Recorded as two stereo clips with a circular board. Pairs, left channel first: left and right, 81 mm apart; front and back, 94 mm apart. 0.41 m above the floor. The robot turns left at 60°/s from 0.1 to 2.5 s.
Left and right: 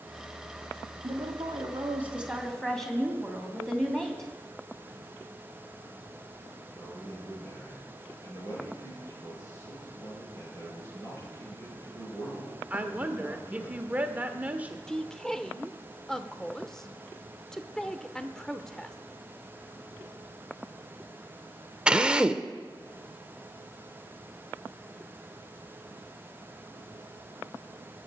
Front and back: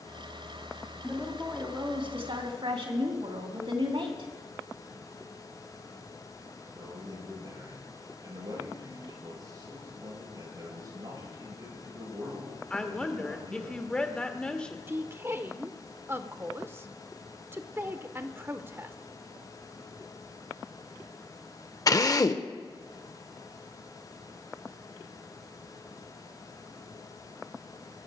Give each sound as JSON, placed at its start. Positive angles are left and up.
{"t": 1.0, "sound": "a woman speaking", "azimuth_deg": -95, "distance_m": 3.0}
{"t": 6.8, "sound": "a man speaking", "azimuth_deg": 140, "distance_m": 9.5}
{"t": 12.7, "sound": "a woman speaking", "azimuth_deg": -60, "distance_m": 1.3}
{"t": 14.9, "sound": "a woman speaking", "azimuth_deg": 165, "distance_m": 0.8}
{"t": 21.9, "sound": "a drill", "azimuth_deg": -20, "distance_m": 0.6}